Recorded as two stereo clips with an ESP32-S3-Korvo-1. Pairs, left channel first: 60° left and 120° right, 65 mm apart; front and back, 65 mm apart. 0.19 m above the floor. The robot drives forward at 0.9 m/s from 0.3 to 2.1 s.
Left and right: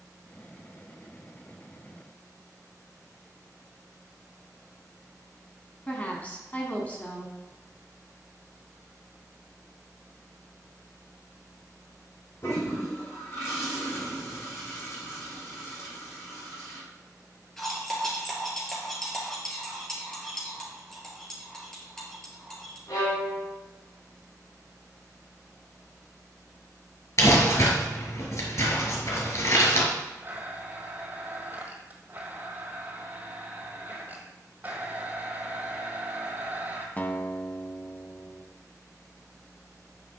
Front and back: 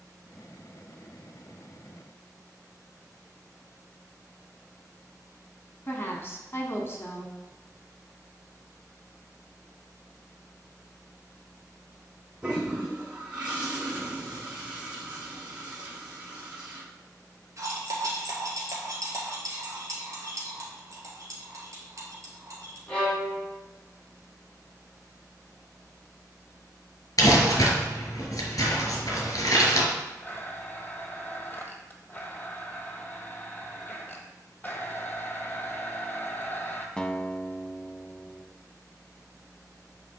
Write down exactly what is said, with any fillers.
Perhaps. I hope so.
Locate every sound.
5.9 s a woman speaking: 10° left, 1.4 m
12.4 s a toilet flushing: 105° left, 2 m
17.6 s cutlery clinking: 145° left, 2 m
22.9 s a violin: 70° left, 2.5 m
27.2 s crumpling: 25° left, 1.9 m
30.2 s a blender: 60° right, 1.2 m
37.0 s a guitar: 55° left, 0.5 m